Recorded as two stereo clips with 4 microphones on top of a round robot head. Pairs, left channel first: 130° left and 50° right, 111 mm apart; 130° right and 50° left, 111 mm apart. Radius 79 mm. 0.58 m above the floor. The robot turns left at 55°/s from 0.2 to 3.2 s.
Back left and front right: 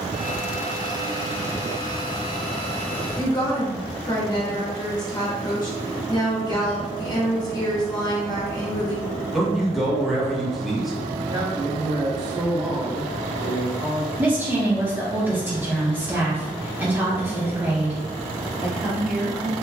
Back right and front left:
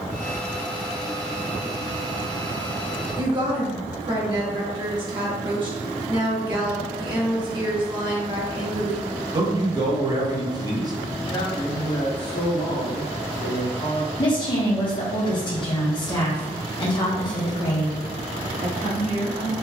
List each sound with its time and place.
3.1 s a woman speaking: 90° left, 1.4 m; by 9.1 s 85° left, 1.4 m
9.3 s a man speaking: 40° left, 1.0 m
11.2 s a man speaking: 90° right, 1.6 m
14.2 s a woman speaking: 110° right, 0.9 m
18.6 s a woman speaking: 45° left, 1.7 m